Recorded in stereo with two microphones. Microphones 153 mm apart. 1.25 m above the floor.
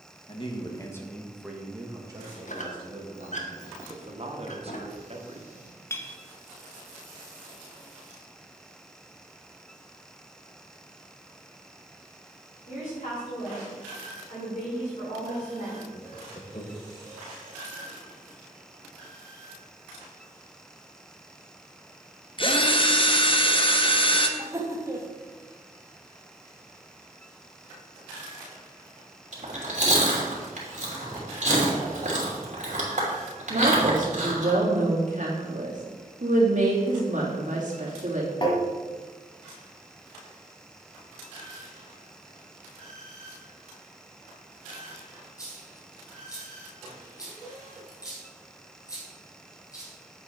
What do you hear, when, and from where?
0.3 s a man speaking: 40° left (ahead or behind), 1.6 m; by 3.5 s 50° right (ahead or behind), 2.5 m
2.5 s a squeak: 60° left (ahead or behind), 1.2 m
3.9 s a man speaking: 45° right (ahead or behind), 1.5 m
5.9 s a clink: 20° left (ahead or behind), 0.8 m
12.7 s a woman speaking: 65° left (ahead or behind), 3.5 m
15.9 s laughter: 45° left (ahead or behind), 1.3 m
22.4 s a drill: 40° left (ahead or behind), 0.8 m
24.4 s laughter: 20° right (ahead or behind), 1.7 m
29.3 s chewing: 55° right (ahead or behind), 3 m
33.5 s a woman speaking: 60° right (ahead or behind), 2.5 m
38.4 s tapping: 30° left (ahead or behind), 1.9 m
45.4 s a dropped coin: 25° left (ahead or behind), 3.5 m